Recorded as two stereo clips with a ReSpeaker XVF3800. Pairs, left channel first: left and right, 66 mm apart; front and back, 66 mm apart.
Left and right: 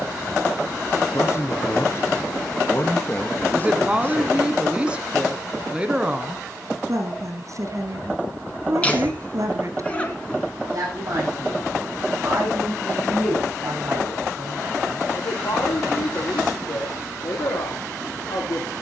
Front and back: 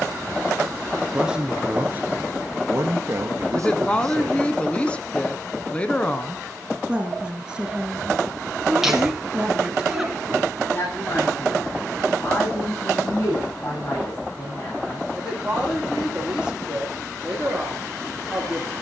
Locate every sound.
1.1 s a man speaking: 105° left, 1.5 m; by 4.4 s 160° left, 2.5 m
3.5 s a woman speaking: 45° right, 1.2 m
6.9 s a woman speaking: 105° right, 2 m
8.8 s laughter: 110° left, 1.6 m
10.7 s a woman speaking: 55° right, 7.5 m
15.2 s a woman speaking: 105° left, 6.5 m